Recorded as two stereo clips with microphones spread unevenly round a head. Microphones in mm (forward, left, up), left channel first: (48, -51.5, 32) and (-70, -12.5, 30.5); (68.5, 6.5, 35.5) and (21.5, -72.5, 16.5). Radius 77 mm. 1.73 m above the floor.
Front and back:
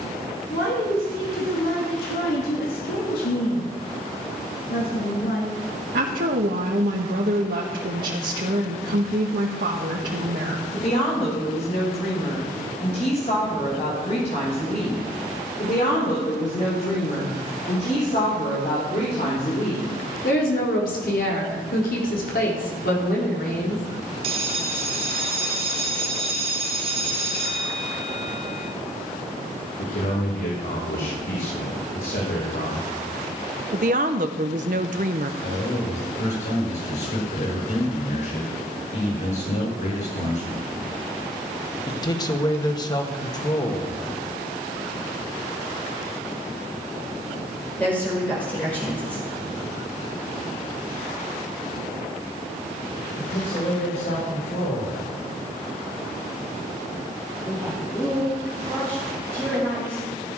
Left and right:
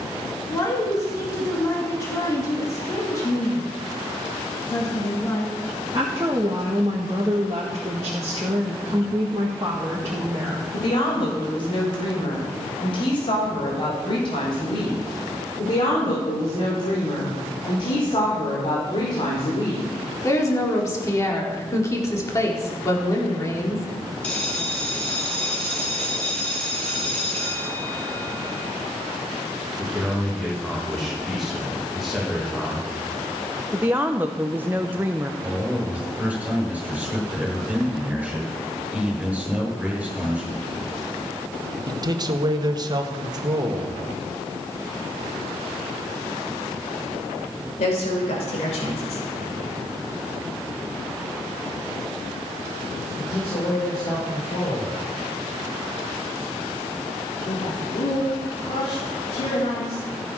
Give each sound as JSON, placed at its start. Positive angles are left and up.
{"t": 0.5, "sound": "a woman speaking", "azimuth_deg": 5, "distance_m": 3.0}
{"t": 5.9, "sound": "a woman speaking", "azimuth_deg": 165, "distance_m": 1.9}
{"t": 10.7, "sound": "a woman speaking", "azimuth_deg": 35, "distance_m": 7.0}
{"t": 15.6, "sound": "a woman speaking", "azimuth_deg": 25, "distance_m": 5.0}
{"t": 20.2, "sound": "a woman speaking", "azimuth_deg": 5, "distance_m": 4.5}
{"t": 24.2, "sound": "a bell", "azimuth_deg": 125, "distance_m": 1.2}
{"t": 29.8, "sound": "a man speaking", "azimuth_deg": -30, "distance_m": 3.0}
{"t": 33.7, "sound": "a woman speaking", "azimuth_deg": 155, "distance_m": 0.9}
{"t": 35.4, "sound": "a man speaking", "azimuth_deg": -45, "distance_m": 9.0}
{"t": 41.9, "sound": "a man speaking", "azimuth_deg": -75, "distance_m": 1.9}
{"t": 47.8, "sound": "a woman speaking", "azimuth_deg": 60, "distance_m": 6.0}
{"t": 53.1, "sound": "a man speaking", "azimuth_deg": 15, "distance_m": 6.5}
{"t": 57.5, "sound": "a man speaking", "azimuth_deg": 60, "distance_m": 4.0}